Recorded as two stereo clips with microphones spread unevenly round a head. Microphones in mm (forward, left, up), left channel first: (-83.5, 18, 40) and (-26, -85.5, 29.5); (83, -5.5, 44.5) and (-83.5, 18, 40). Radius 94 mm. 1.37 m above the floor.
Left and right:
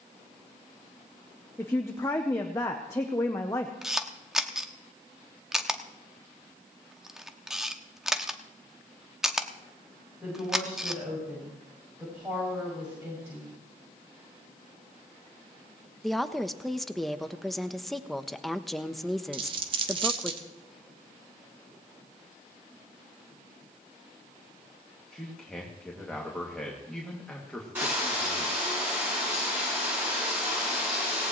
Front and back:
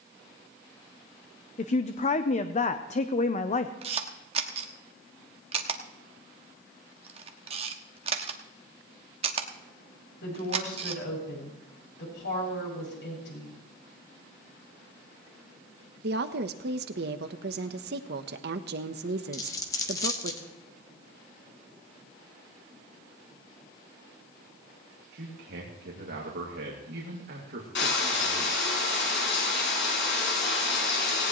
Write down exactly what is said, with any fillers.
If you deprive me of that, take away my life. The door stood open. The parlor was empty. The author is pleased to be able to present a sequel to Aunt Jane's Nieces. The book was... She can't get it out of her head, even after fifty years.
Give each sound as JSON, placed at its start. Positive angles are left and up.
{"t": 1.6, "sound": "a woman speaking", "azimuth_deg": 45, "distance_m": 0.8}
{"t": 3.8, "sound": "a camera shutter", "azimuth_deg": -155, "distance_m": 0.9}
{"t": 10.2, "sound": "a woman speaking", "azimuth_deg": 20, "distance_m": 7.5}
{"t": 16.0, "sound": "a woman speaking", "azimuth_deg": -155, "distance_m": 1.0}
{"t": 19.3, "sound": "a dropped coin", "azimuth_deg": -65, "distance_m": 0.8}
{"t": 25.1, "sound": "a man speaking", "azimuth_deg": -155, "distance_m": 2.5}
{"t": 27.8, "sound": "frying", "azimuth_deg": 20, "distance_m": 6.5}